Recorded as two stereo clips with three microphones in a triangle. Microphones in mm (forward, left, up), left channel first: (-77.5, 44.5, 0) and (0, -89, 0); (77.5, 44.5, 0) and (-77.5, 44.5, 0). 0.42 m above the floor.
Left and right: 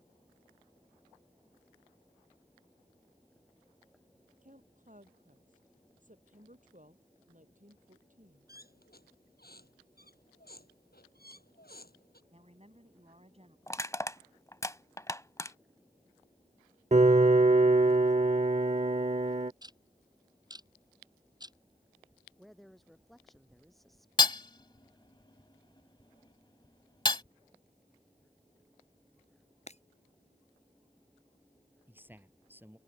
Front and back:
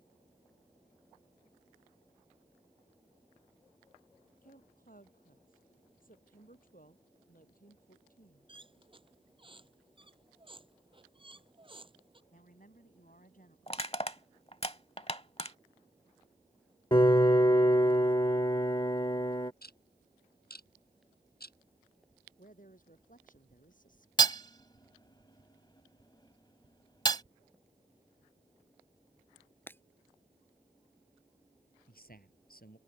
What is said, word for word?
Camp Cloud Crest, September twelfth, nineteen fourteen. Now remember that you are a gentleman. Where there is reflection, there is suspense. He sat somewhat.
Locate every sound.
4.4 s a woman speaking: 25° right
8.5 s a squeak: 125° left
12.3 s a woman speaking: 15° right
13.7 s crushing: 50° left
16.9 s a piano: 50° right
19.6 s ticking: 5° left
22.4 s a man speaking: 30° left
24.2 s hammering: 65° left
29.7 s breaking glass: 75° left
31.9 s a man speaking: 20° left